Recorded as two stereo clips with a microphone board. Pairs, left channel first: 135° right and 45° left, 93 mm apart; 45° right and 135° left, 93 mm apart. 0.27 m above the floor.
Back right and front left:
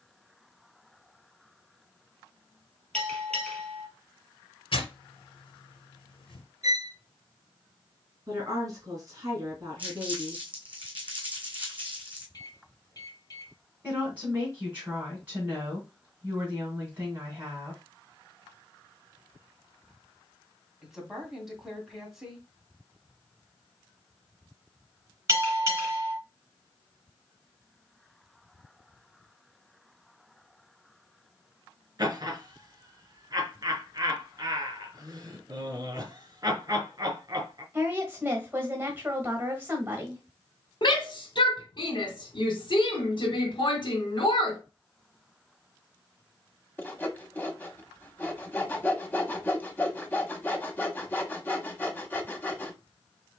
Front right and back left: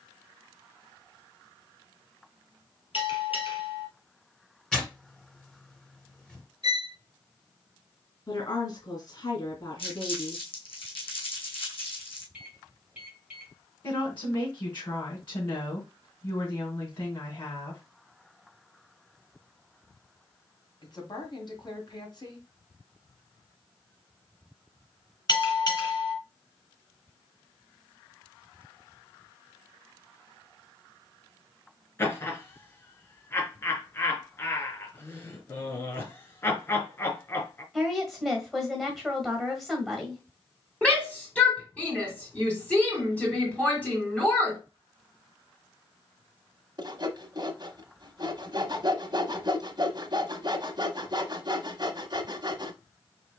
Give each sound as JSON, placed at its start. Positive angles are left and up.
{"t": 2.9, "sound": "a bell", "azimuth_deg": -55, "distance_m": 2.0}
{"t": 4.7, "sound": "tearing paper", "azimuth_deg": -130, "distance_m": 2.0}
{"t": 6.6, "sound": "a violin", "azimuth_deg": 100, "distance_m": 0.6}
{"t": 8.3, "sound": "a woman speaking", "azimuth_deg": -5, "distance_m": 3.0}
{"t": 9.8, "sound": "crumpling", "azimuth_deg": -30, "distance_m": 2.5}
{"t": 12.3, "sound": "a microwave", "azimuth_deg": -150, "distance_m": 1.7}
{"t": 13.8, "sound": "a woman speaking", "azimuth_deg": -20, "distance_m": 3.0}
{"t": 20.8, "sound": "a woman speaking", "azimuth_deg": -40, "distance_m": 1.9}
{"t": 25.3, "sound": "a bell", "azimuth_deg": -10, "distance_m": 2.5}
{"t": 32.0, "sound": "laughter", "azimuth_deg": 10, "distance_m": 2.0}
{"t": 37.7, "sound": "a woman speaking", "azimuth_deg": 40, "distance_m": 1.6}
{"t": 40.8, "sound": "a shout", "azimuth_deg": -120, "distance_m": 2.0}
{"t": 46.8, "sound": "sawing", "azimuth_deg": 160, "distance_m": 0.9}